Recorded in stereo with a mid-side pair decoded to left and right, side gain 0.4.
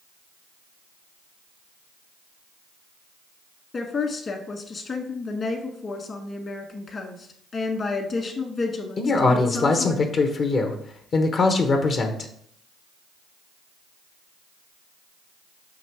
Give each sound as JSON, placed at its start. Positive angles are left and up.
{"t": 3.7, "sound": "a woman speaking", "azimuth_deg": 45, "distance_m": 1.7}
{"t": 9.0, "sound": "a man speaking", "azimuth_deg": 55, "distance_m": 1.1}